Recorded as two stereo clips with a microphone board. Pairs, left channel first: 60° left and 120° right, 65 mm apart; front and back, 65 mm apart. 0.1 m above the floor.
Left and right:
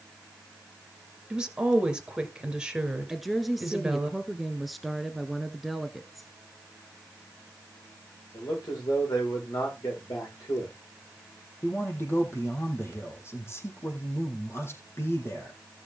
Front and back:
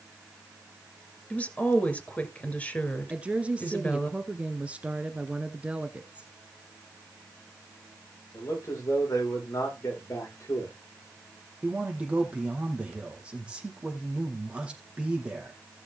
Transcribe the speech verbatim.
It was always quick and assured. At Jersey City, Isabella. a poker game was started by one of the delegates. It looked as though they would not get back to it. He wanted to go beyond the hills and seek what he knew must be there.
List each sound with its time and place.
1.3 s a woman speaking: 50° right, 2.0 m
3.1 s a woman speaking: 150° left, 1.1 m
8.3 s a man speaking: 45° left, 9.5 m
11.6 s a man speaking: 110° left, 3.5 m